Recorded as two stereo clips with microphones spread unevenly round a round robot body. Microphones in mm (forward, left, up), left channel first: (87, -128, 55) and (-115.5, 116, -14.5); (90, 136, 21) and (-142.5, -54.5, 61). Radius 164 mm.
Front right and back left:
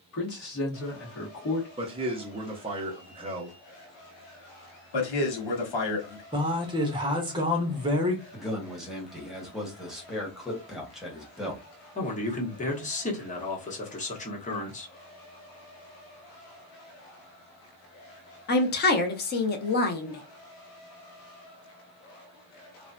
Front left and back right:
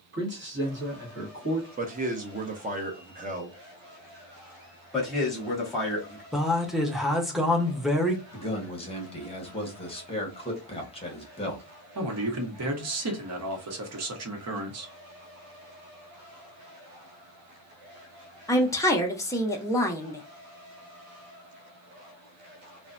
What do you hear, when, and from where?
0.1 s a man speaking: 95° right, 1.6 m
1.8 s a man speaking: 160° left, 0.7 m
4.9 s a man speaking: 45° right, 1.3 m
6.3 s a man speaking: 115° left, 0.9 m
8.3 s a man speaking: 65° left, 1.0 m
11.9 s a man speaking: 125° right, 1.0 m
18.5 s a woman speaking: 5° right, 0.6 m